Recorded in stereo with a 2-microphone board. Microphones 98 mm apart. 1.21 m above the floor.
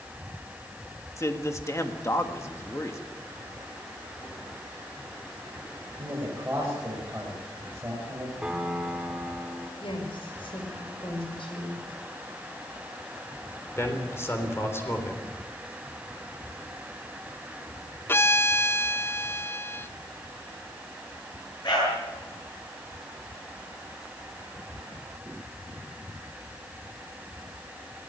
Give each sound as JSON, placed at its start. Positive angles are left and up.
{"t": 1.2, "sound": "a man speaking", "side_deg": 30, "distance_m": 1.8}
{"t": 6.0, "sound": "a man speaking", "side_deg": -25, "distance_m": 5.5}
{"t": 8.4, "sound": "a piano", "side_deg": -10, "distance_m": 2.5}
{"t": 9.8, "sound": "a woman speaking", "side_deg": 70, "distance_m": 5.0}
{"t": 13.8, "sound": "a man speaking", "side_deg": 30, "distance_m": 3.5}
{"t": 18.1, "sound": "a violin", "side_deg": 25, "distance_m": 0.6}
{"t": 21.6, "sound": "a dog barking", "side_deg": 50, "distance_m": 9.0}